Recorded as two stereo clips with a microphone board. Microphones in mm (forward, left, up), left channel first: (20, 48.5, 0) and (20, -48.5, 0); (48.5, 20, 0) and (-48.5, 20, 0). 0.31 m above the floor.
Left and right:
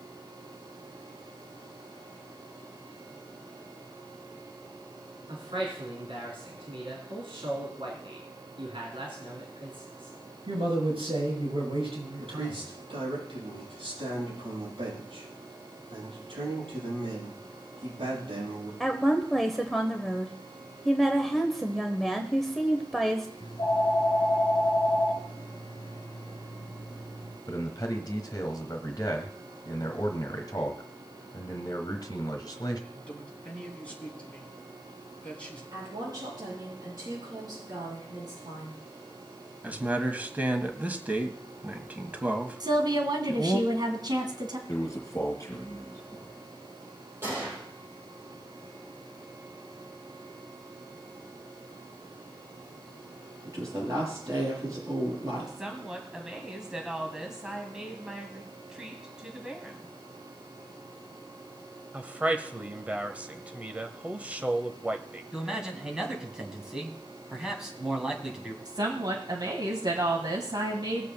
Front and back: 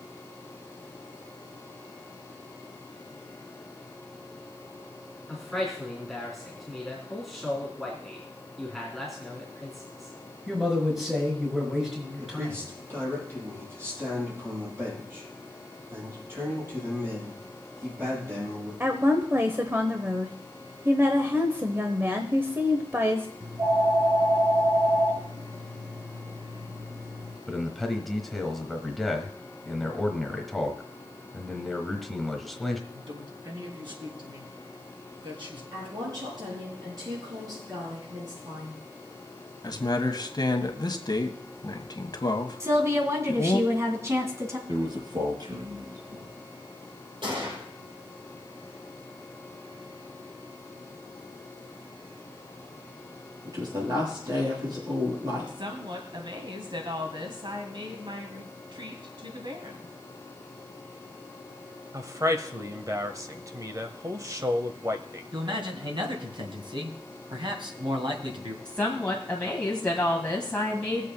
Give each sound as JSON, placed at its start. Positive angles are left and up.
{"t": 5.3, "sound": "a man speaking", "azimuth_deg": -90, "distance_m": 3.5}
{"t": 10.5, "sound": "a man speaking", "azimuth_deg": -95, "distance_m": 5.5}
{"t": 12.2, "sound": "a man speaking", "azimuth_deg": -115, "distance_m": 9.0}
{"t": 18.8, "sound": "a woman speaking", "azimuth_deg": 175, "distance_m": 1.1}
{"t": 23.4, "sound": "a phone ringing", "azimuth_deg": 130, "distance_m": 2.5}
{"t": 27.5, "sound": "a man speaking", "azimuth_deg": 85, "distance_m": 2.0}
{"t": 32.9, "sound": "a man speaking", "azimuth_deg": 165, "distance_m": 3.5}
{"t": 35.7, "sound": "a woman speaking", "azimuth_deg": -135, "distance_m": 8.0}
{"t": 39.6, "sound": "a man speaking", "azimuth_deg": -20, "distance_m": 1.5}
{"t": 42.6, "sound": "a woman speaking", "azimuth_deg": -125, "distance_m": 2.5}
{"t": 44.7, "sound": "a man speaking", "azimuth_deg": 145, "distance_m": 5.0}
{"t": 47.2, "sound": "a gunshot", "azimuth_deg": -155, "distance_m": 6.5}
{"t": 53.5, "sound": "a woman speaking", "azimuth_deg": -140, "distance_m": 7.0}
{"t": 55.5, "sound": "a woman speaking", "azimuth_deg": -170, "distance_m": 1.7}
{"t": 61.9, "sound": "a man speaking", "azimuth_deg": -155, "distance_m": 1.1}
{"t": 65.3, "sound": "a man speaking", "azimuth_deg": -175, "distance_m": 2.5}
{"t": 68.7, "sound": "a woman speaking", "azimuth_deg": -75, "distance_m": 1.8}